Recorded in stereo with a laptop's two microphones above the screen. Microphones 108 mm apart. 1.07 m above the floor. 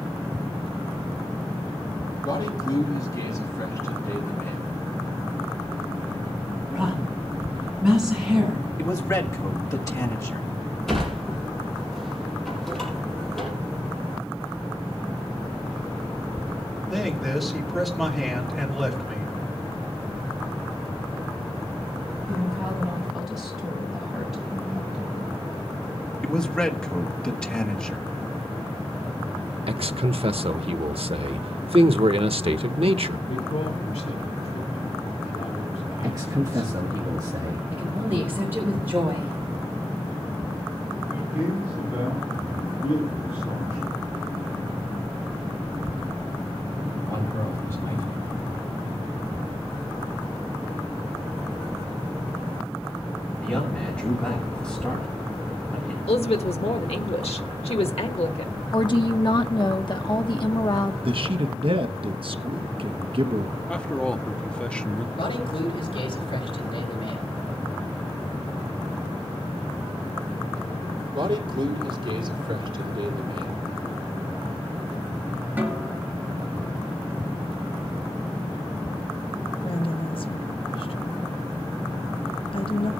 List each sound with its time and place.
2.2 s a man speaking: 40° left (ahead or behind), 5.5 m; by 4.7 s 25° left (ahead or behind), 5 m
6.7 s a woman speaking: 5° right (ahead or behind), 8.5 m
8.8 s a man speaking: 30° left (ahead or behind), 1.8 m
10.9 s a sliding door: 5° left (ahead or behind), 4.5 m
16.9 s a man speaking: centre (ahead or behind), 2.5 m
22.3 s a woman speaking: 5° right (ahead or behind), 8.5 m
26.2 s a man speaking: 10° left (ahead or behind), 1.3 m
29.7 s a man speaking: 65° right (ahead or behind), 0.8 m
33.3 s a man speaking: 90° left, 2.5 m
36.0 s a man speaking: 35° right (ahead or behind), 1.7 m
37.7 s a woman speaking: 20° right (ahead or behind), 3.5 m
41.1 s a man speaking: 10° right (ahead or behind), 9.5 m
47.0 s a man speaking: 25° left (ahead or behind), 7.5 m
53.4 s a man speaking: 10° left (ahead or behind), 5.5 m
56.1 s a woman speaking: 75° left (ahead or behind), 1.4 m
58.7 s a woman speaking: 45° left (ahead or behind), 1.2 m
61.0 s a man speaking: 60° right (ahead or behind), 1.3 m
63.7 s a man speaking: 10° left (ahead or behind), 0.6 m
65.2 s a man speaking: 55° left (ahead or behind), 5.5 m
71.1 s a man speaking: 55° right (ahead or behind), 3 m
75.6 s a snare drum: 20° right (ahead or behind), 2.5 m
79.6 s a woman speaking: 55° left (ahead or behind), 1.1 m